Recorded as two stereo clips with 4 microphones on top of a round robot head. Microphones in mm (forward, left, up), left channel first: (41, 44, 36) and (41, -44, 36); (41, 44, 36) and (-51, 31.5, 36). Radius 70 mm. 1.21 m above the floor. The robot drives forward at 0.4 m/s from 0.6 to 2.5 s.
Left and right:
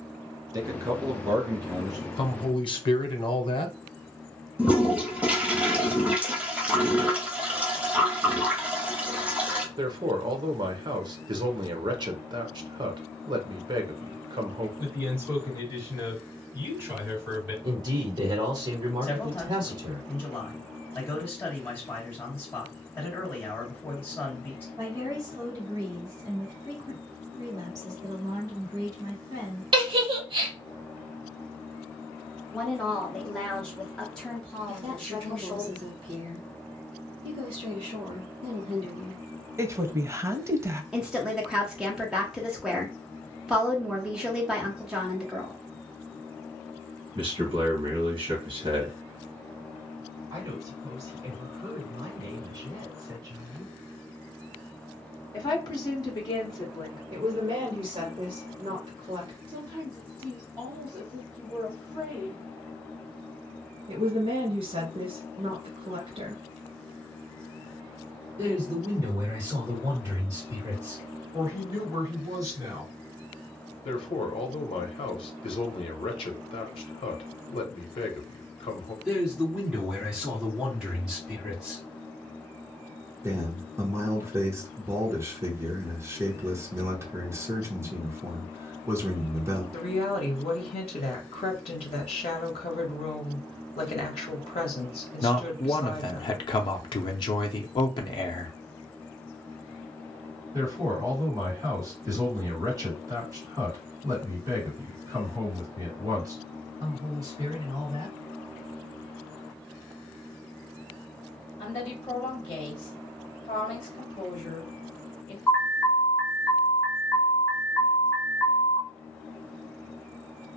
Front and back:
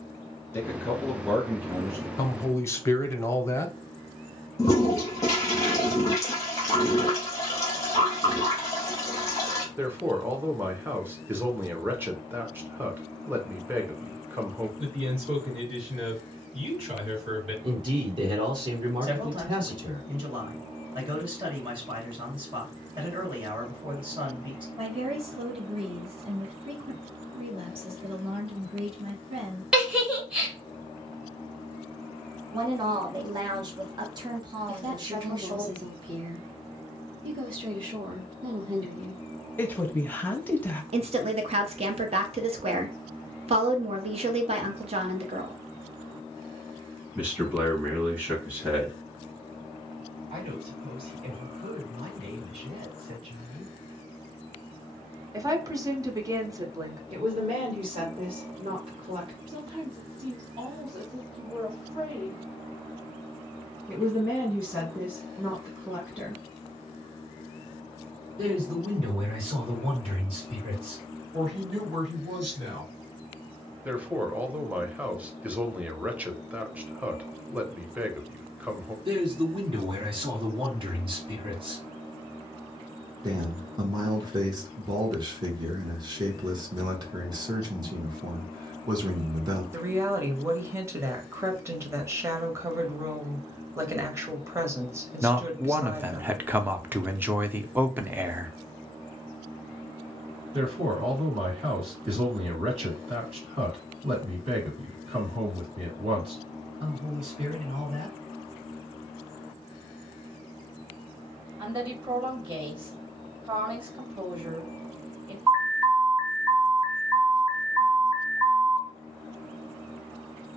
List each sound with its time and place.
0.5 s a man speaking: 55° right, 0.6 m; by 2.1 s 125° right, 0.6 m
2.2 s a man speaking: 60° left, 0.7 m; by 3.8 s 70° left, 0.7 m
4.6 s a toilet flushing: 25° right, 0.5 m
9.8 s a man speaking: 105° right, 0.6 m
14.8 s a man speaking: 155° right, 1.7 m
17.6 s a man speaking: 130° right, 1.3 m
19.0 s a man speaking: 160° left, 1.3 m
24.8 s a woman speaking: 145° right, 1.7 m
29.7 s a giggle: 90° right, 0.6 m
32.5 s a woman speaking: 170° left, 0.7 m
34.7 s a woman speaking: 125° right, 0.9 m
39.6 s a woman speaking: 55° right, 0.6 m
40.9 s a woman speaking: 175° right, 0.7 m
47.1 s a man speaking: 95° right, 1.4 m
50.3 s a woman speaking: 145° right, 1.5 m
55.3 s a woman speaking: 135° left, 0.8 m
57.1 s a woman speaking: 130° right, 1.3 m
59.5 s a woman speaking: 150° right, 1.3 m
63.9 s a woman speaking: 90° right, 1.2 m
68.4 s a man speaking: 150° right, 1.5 m
71.3 s a woman speaking: 150° right, 1.6 m
73.8 s a man speaking: 115° left, 0.7 m
79.0 s a man speaking: 170° right, 1.1 m
83.2 s a man speaking: 140° right, 0.8 m
89.7 s a woman speaking: 125° left, 0.9 m
95.2 s a man speaking: 120° left, 0.5 m
100.5 s a man speaking: 145° right, 1.8 m
106.8 s a man speaking: 145° right, 1.7 m
111.6 s a woman speaking: 150° left, 1.3 m
115.5 s an alarm: 170° left, 1.1 m